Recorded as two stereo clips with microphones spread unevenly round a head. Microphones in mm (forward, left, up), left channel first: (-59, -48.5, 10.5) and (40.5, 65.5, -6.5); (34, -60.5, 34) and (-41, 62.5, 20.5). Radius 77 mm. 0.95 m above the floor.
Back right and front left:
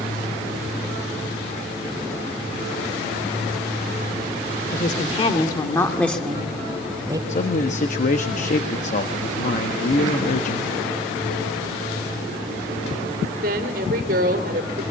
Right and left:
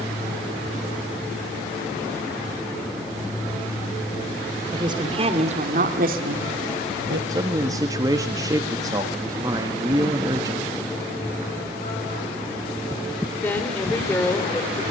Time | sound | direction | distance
4.7 | a woman speaking | 175° right | 2.5 m
7.3 | a man speaking | 175° right | 1.4 m
13.4 | a woman speaking | 10° left | 2.5 m